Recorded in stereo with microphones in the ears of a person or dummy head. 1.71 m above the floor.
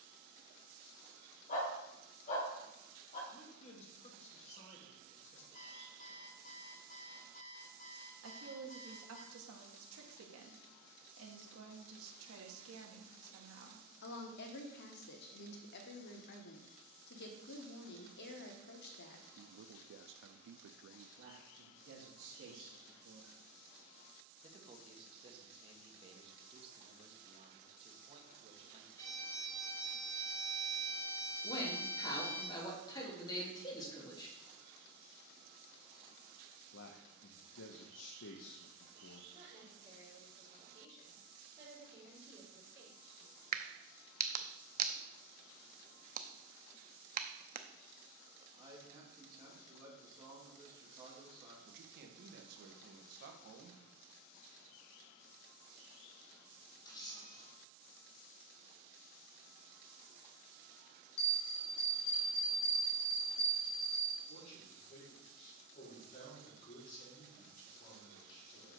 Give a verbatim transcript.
I feel as if he's up to some of his tricks again, and is going to try to scare me somehow. Along every passage and into every room I leave, to give good warning ere I approach that. You little guessed how deep a drain lacked in desert spaces before her. Difficulties of business made the invaders reduce the numbers beyond to the point to which when, how, and by what title did they obtain this privilege? Black in desert space before. Not necessarily for publication, but as a guarantee of the state. I can't consent to let the song of this Chicago sign. But you can't do that sort of thing in Stockholm. Fortune favors, for we found a good sandy beach upon which to lay.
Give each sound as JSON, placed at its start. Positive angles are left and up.
{"t": 1.5, "sound": "a dog barking", "side_deg": 45, "distance_m": 3.5}
{"t": 3.3, "sound": "a man speaking", "side_deg": 35, "distance_m": 2.0}
{"t": 5.5, "sound": "an alarm clock", "side_deg": 50, "distance_m": 3.0}
{"t": 8.2, "sound": "a woman speaking", "side_deg": -80, "distance_m": 1.8}
{"t": 14.0, "sound": "a woman speaking", "side_deg": 65, "distance_m": 1.2}
{"t": 19.4, "sound": "a man speaking", "side_deg": -65, "distance_m": 0.7}
{"t": 21.2, "sound": "a man speaking", "side_deg": -80, "distance_m": 1.6}
{"t": 24.4, "sound": "a man speaking", "side_deg": -30, "distance_m": 1.6}
{"t": 29.0, "sound": "a violin", "side_deg": 20, "distance_m": 0.8}
{"t": 31.4, "sound": "a man speaking", "side_deg": 25, "distance_m": 3.0}
{"t": 36.7, "sound": "a man speaking", "side_deg": 70, "distance_m": 0.7}
{"t": 39.3, "sound": "a woman speaking", "side_deg": -30, "distance_m": 5.0}
{"t": 43.5, "sound": "a crack", "side_deg": -45, "distance_m": 0.6}
{"t": 48.5, "sound": "a man speaking", "side_deg": -20, "distance_m": 3.0}
{"t": 51.6, "sound": "a man speaking", "side_deg": -55, "distance_m": 1.5}
{"t": 56.9, "sound": "a camera shutter", "side_deg": 20, "distance_m": 1.6}
{"t": 61.2, "sound": "a bell", "side_deg": 85, "distance_m": 4.5}
{"t": 64.3, "sound": "a man speaking", "side_deg": 45, "distance_m": 4.5}